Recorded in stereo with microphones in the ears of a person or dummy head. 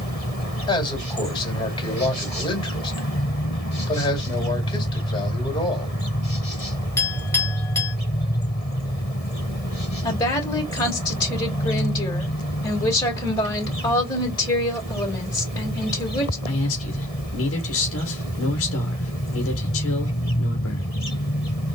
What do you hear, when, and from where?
0.7 s a man speaking: 30° left (ahead or behind), 2.5 m
7.0 s a clink: 15° left (ahead or behind), 1.5 m
10.0 s a woman speaking: 25° left (ahead or behind), 2.5 m
16.5 s a man speaking: 80° left, 1.5 m